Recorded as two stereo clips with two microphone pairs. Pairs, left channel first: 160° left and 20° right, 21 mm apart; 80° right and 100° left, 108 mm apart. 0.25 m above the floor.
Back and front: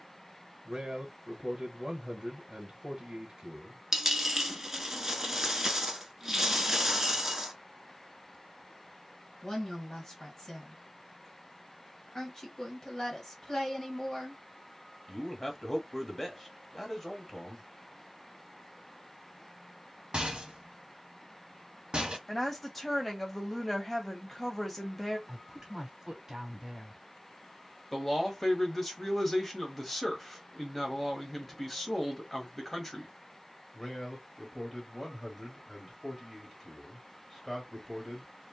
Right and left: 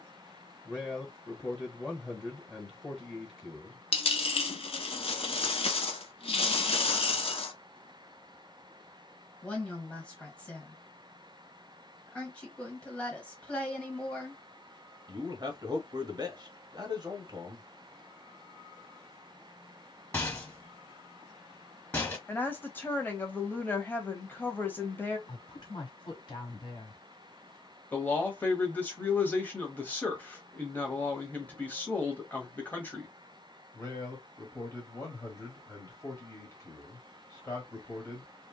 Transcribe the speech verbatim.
Real reported one hundred forty-eight killed. One young muskrat said, "Aren't you going to let us play anymore?" "You will have to hope we're the best. That is all, Tom." And as the turning of the lunar heaven covers and bears... I put my foot down there. The law favored this realization of the serf in not allowing him to be sold out of the country. Real reported one hundred forty-eight killed. Scott reported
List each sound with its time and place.
0.7 s a man speaking: 10° right, 1.1 m
3.9 s a dropped coin: 90° right, 0.9 m
9.4 s a woman speaking: 150° right, 1.7 m
15.1 s a man speaking: 90° left, 1.3 m
20.1 s a rattle: 15° right, 1.2 m
22.3 s a woman speaking: 125° right, 1.0 m
25.3 s a woman speaking: 80° right, 1.6 m
27.9 s a man speaking: 130° right, 1.3 m
33.7 s a man speaking: 110° right, 1.7 m